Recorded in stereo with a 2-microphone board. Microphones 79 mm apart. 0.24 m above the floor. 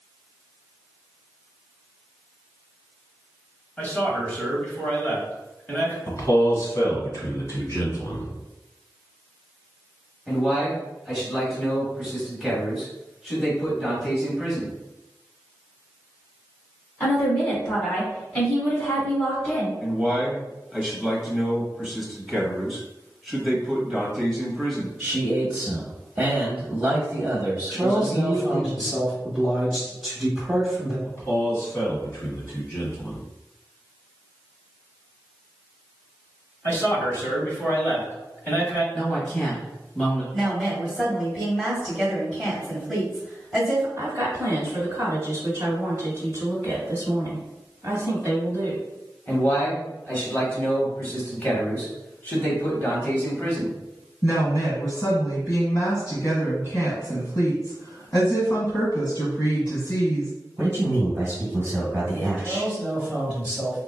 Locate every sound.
3.8 s a man speaking: 20° left (ahead or behind), 1.3 m
6.1 s a man speaking: 45° left (ahead or behind), 1.5 m
10.3 s a man speaking: centre (ahead or behind), 1.5 m
17.0 s a woman speaking: 15° left (ahead or behind), 1.7 m
19.8 s a man speaking: 5° right (ahead or behind), 0.9 m
25.0 s a man speaking: 20° right (ahead or behind), 0.9 m
27.7 s a man speaking: 5° right (ahead or behind), 1.8 m
31.1 s a man speaking: 30° left (ahead or behind), 1.7 m
36.6 s a man speaking: 25° left (ahead or behind), 1.2 m
38.9 s a man speaking: 15° left (ahead or behind), 1.1 m
40.3 s a woman speaking: centre (ahead or behind), 1.6 m
44.0 s a woman speaking: 35° right (ahead or behind), 1.1 m
49.3 s a man speaking: 20° left (ahead or behind), 1.1 m
54.2 s a woman speaking: 45° left (ahead or behind), 1.4 m
60.6 s a man speaking: 30° right (ahead or behind), 1.8 m
62.4 s a man speaking: 15° right (ahead or behind), 1.2 m